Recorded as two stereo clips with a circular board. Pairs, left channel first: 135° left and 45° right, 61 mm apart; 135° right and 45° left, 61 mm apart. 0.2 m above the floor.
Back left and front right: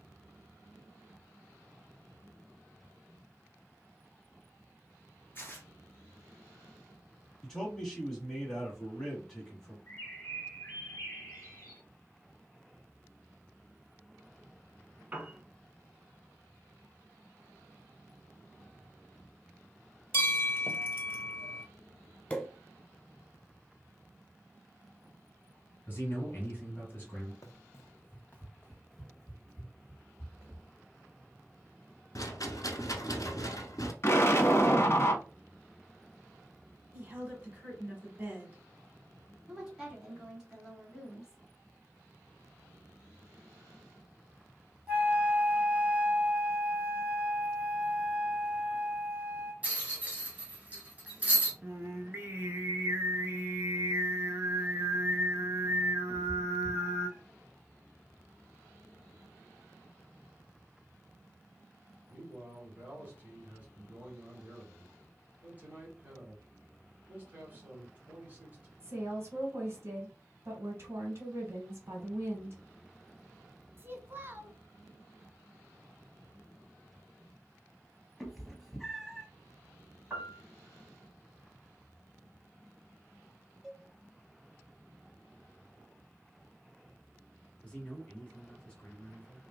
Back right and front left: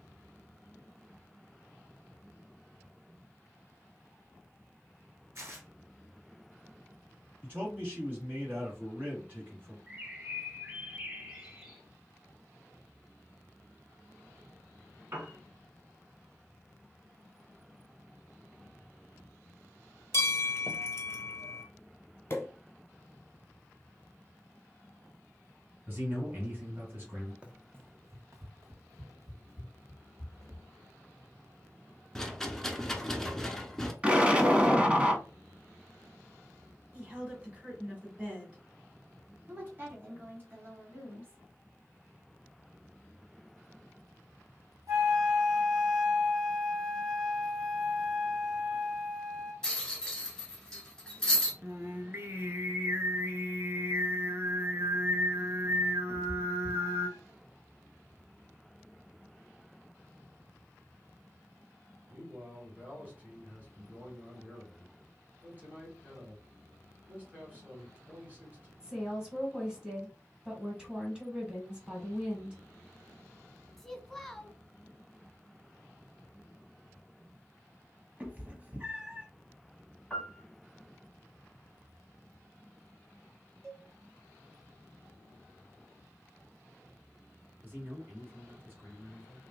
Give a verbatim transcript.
He told me she was made out of a rib taken from... Does he know anything about this grandma? He held up the curtain of the bed. How much better than going to the lower rooms? Meanwhile, Valestine has been going on merrily. But tonight, Hannah, let's have some twenty sixteen. Sails were hoisted, but were torn to ribbons by the wind. She's blown. Does he know anything about this grandmother?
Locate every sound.
5.3 s tearing paper: 80° left, 1.1 m
7.4 s a man speaking: 55° left, 1.7 m
9.9 s a bird: 105° left, 1.7 m
15.1 s a piano: 15° left, 1.1 m
20.1 s a bell: 175° right, 0.8 m
22.3 s a pop: 165° right, 1.0 m
25.9 s a man speaking: 95° left, 1.9 m
27.4 s running footsteps: 120° left, 0.6 m; by 30.7 s 30° left, 2.0 m
32.1 s a rattle: 145° left, 0.6 m
34.0 s an explosion: 110° left, 0.6 m
36.9 s a woman speaking: straight ahead, 1.9 m
39.5 s a woman speaking: 25° left, 1.8 m
44.9 s a flute: 25° left, 1.9 m
49.6 s a rattle: 65° right, 1.7 m
51.6 s singing: straight ahead, 0.7 m
56.1 s a cat meowing: 30° left, 1.9 m
62.1 s a man speaking: 5° left, 1.9 m
68.8 s a woman speaking: 25° right, 1.8 m
73.8 s a child speaking: 55° right, 0.7 m
78.2 s a cat meowing: 50° left, 0.8 m
80.1 s a piano: 70° right, 1.2 m
83.6 s a cowbell: 35° left, 2 m
87.6 s a man speaking: 75° left, 1.7 m